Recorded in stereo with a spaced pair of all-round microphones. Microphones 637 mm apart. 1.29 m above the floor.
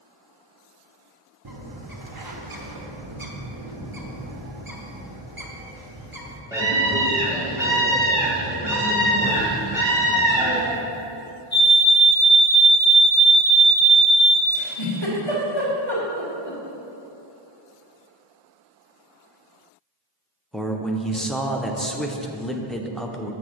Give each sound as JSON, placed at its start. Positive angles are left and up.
{"t": 1.4, "sound": "a bird", "side_deg": -35, "distance_m": 0.8}
{"t": 6.5, "sound": "a scream", "side_deg": -5, "distance_m": 1.6}
{"t": 11.5, "sound": "a fire alarm", "side_deg": 50, "distance_m": 1.6}
{"t": 14.5, "sound": "a giggle", "side_deg": 40, "distance_m": 1.9}
{"t": 20.5, "sound": "a man speaking", "side_deg": 0, "distance_m": 0.5}